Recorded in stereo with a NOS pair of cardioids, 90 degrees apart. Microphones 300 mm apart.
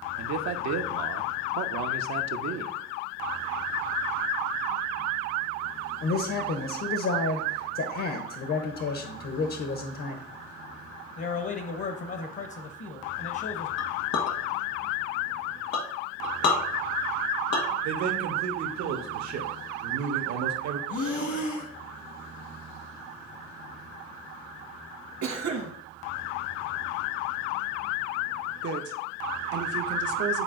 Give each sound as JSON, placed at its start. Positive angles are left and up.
{"t": 0.2, "sound": "a man speaking", "azimuth_deg": -70, "distance_m": 0.8}
{"t": 6.0, "sound": "a man speaking", "azimuth_deg": 55, "distance_m": 0.9}
{"t": 11.2, "sound": "a man speaking", "azimuth_deg": 40, "distance_m": 0.8}
{"t": 13.8, "sound": "a clink", "azimuth_deg": 65, "distance_m": 1.5}
{"t": 17.8, "sound": "a man speaking", "azimuth_deg": -70, "distance_m": 1.1}
{"t": 20.9, "sound": "breathing", "azimuth_deg": 65, "distance_m": 1.5}
{"t": 25.2, "sound": "a cough", "azimuth_deg": -60, "distance_m": 1.5}
{"t": 28.6, "sound": "a woman speaking", "azimuth_deg": -55, "distance_m": 0.7}